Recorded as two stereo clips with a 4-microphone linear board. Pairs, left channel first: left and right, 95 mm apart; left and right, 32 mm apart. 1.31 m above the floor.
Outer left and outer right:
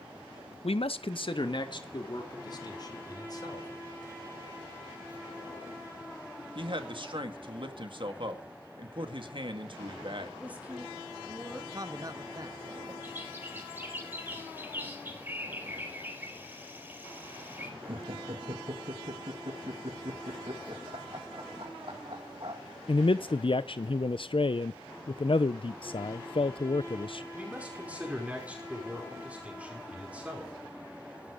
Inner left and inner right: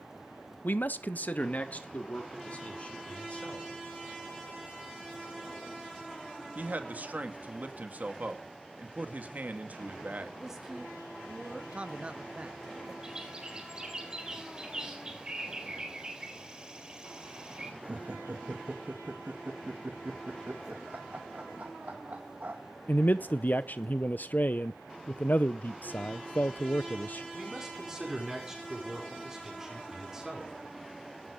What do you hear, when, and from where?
0.6 s a man speaking: 80° left, 1.0 m; by 3.7 s 40° left (ahead or behind), 5.5 m
6.5 s a man speaking: 55° right (ahead or behind), 2 m
10.4 s a woman speaking: 15° right (ahead or behind), 5.5 m
11.7 s a man speaking: 40° right (ahead or behind), 1.5 m
13.0 s a bird: 20° right (ahead or behind), 4 m
17.8 s laughter: 60° right (ahead or behind), 1.9 m
22.9 s a man speaking: 65° left (ahead or behind), 0.5 m
27.3 s a man speaking: 15° right (ahead or behind), 5 m